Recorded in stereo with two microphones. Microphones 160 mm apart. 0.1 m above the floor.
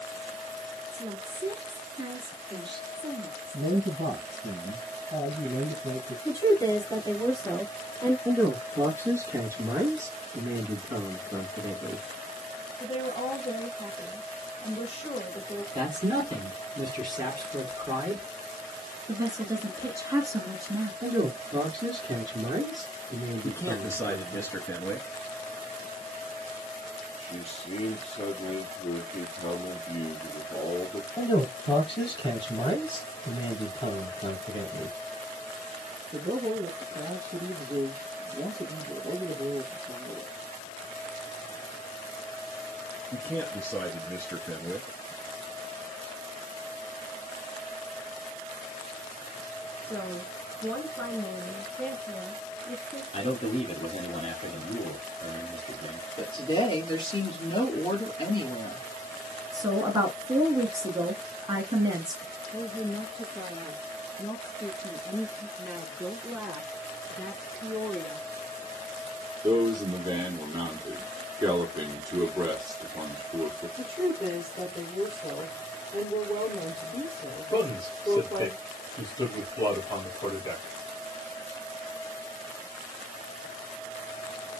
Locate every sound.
0.9 s a woman speaking: 30° right (ahead or behind), 1.4 m
3.5 s a man speaking: 35° right (ahead or behind), 2.5 m
6.2 s a woman speaking: 20° left (ahead or behind), 1.7 m
8.2 s a man speaking: 15° right (ahead or behind), 1.7 m
12.8 s a woman speaking: 35° left (ahead or behind), 2.5 m
15.8 s a man speaking: 25° right (ahead or behind), 1.9 m
19.1 s a woman speaking: 20° right (ahead or behind), 1.2 m
21.0 s a man speaking: 25° right (ahead or behind), 1.4 m
23.4 s a man speaking: 15° left (ahead or behind), 1.1 m
27.2 s a man speaking: 40° left (ahead or behind), 2.0 m
31.2 s a man speaking: 30° left (ahead or behind), 2.5 m
36.1 s a man speaking: 25° right (ahead or behind), 1.5 m
43.1 s a man speaking: 10° left (ahead or behind), 1.1 m
49.8 s a woman speaking: 10° left (ahead or behind), 1.3 m
51.8 s a woman speaking: 5° left (ahead or behind), 1.5 m
53.1 s a man speaking: 40° left (ahead or behind), 1.3 m
56.2 s a woman speaking: 30° left (ahead or behind), 2 m
59.5 s a woman speaking: 25° right (ahead or behind), 1.2 m
62.5 s a woman speaking: 30° left (ahead or behind), 1.9 m
65.6 s a woman speaking: 5° right (ahead or behind), 1.2 m
69.4 s a man speaking: 25° right (ahead or behind), 1.8 m
73.8 s a woman speaking: 25° left (ahead or behind), 2.5 m
77.5 s a man speaking: 25° left (ahead or behind), 2.5 m